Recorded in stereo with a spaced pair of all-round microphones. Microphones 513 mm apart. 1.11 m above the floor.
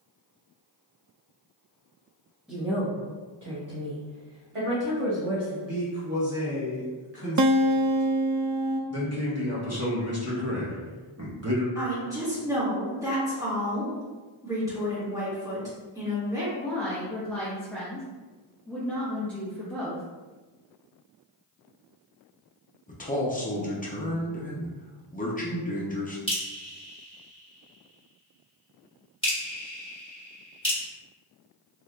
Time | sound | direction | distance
2.5 | a woman speaking | centre (ahead or behind) | 1.3 m
5.7 | a man speaking | 25° right (ahead or behind) | 1.8 m
7.4 | a guitar | 35° right (ahead or behind) | 0.6 m
8.9 | a man speaking | 30° right (ahead or behind) | 1.1 m
11.8 | a woman speaking | 5° right (ahead or behind) | 1.7 m
16.6 | a woman speaking | 5° left (ahead or behind) | 0.7 m
22.9 | a man speaking | 15° left (ahead or behind) | 0.6 m
26.3 | dripping | 10° left (ahead or behind) | 1.8 m